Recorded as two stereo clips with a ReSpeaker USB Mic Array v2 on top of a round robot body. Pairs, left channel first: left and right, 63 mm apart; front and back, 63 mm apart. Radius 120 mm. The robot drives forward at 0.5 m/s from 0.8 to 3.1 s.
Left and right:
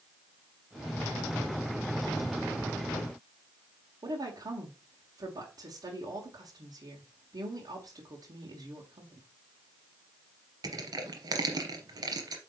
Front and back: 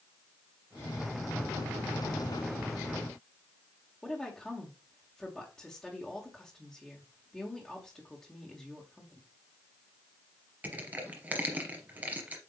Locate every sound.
4.0 s a woman speaking: 80° right, 1.7 m
10.6 s crushing: 110° right, 1.1 m